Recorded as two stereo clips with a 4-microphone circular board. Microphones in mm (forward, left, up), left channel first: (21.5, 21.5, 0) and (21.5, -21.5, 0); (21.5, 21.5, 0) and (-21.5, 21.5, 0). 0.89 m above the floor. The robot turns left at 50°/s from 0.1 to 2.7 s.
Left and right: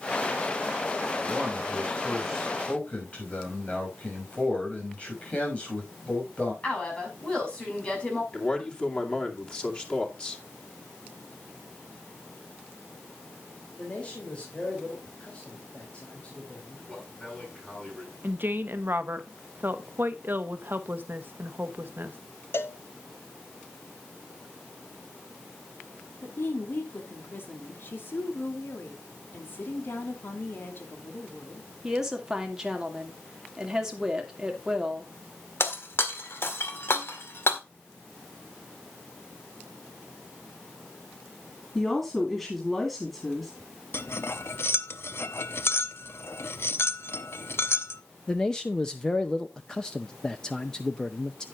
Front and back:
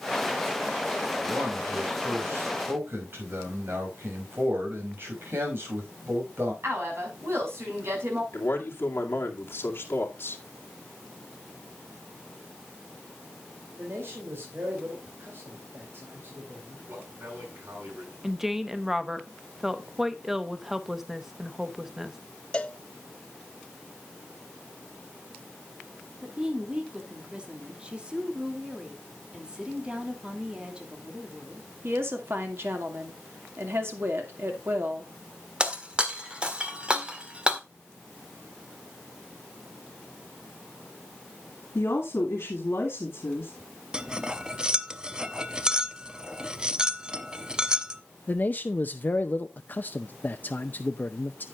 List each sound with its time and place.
1.1 s a man speaking: 135° right, 6 m; by 6.5 s 145° left, 6 m
6.6 s a woman speaking: 150° left, 5.5 m
8.3 s a man speaking: 30° left, 2 m
13.8 s a man speaking: 150° left, 3 m
16.9 s a man speaking: 160° left, 8 m
18.2 s a woman speaking: 100° right, 0.9 m
22.5 s a cowbell: 65° left, 0.7 m
26.2 s a woman speaking: 110° left, 2.5 m
31.8 s a woman speaking: 165° right, 2 m
35.6 s breaking glass: 110° left, 1.5 m
41.8 s a woman speaking: 5° left, 2 m
43.9 s cutlery clinking: 105° left, 0.6 m
48.3 s a man speaking: 20° left, 0.5 m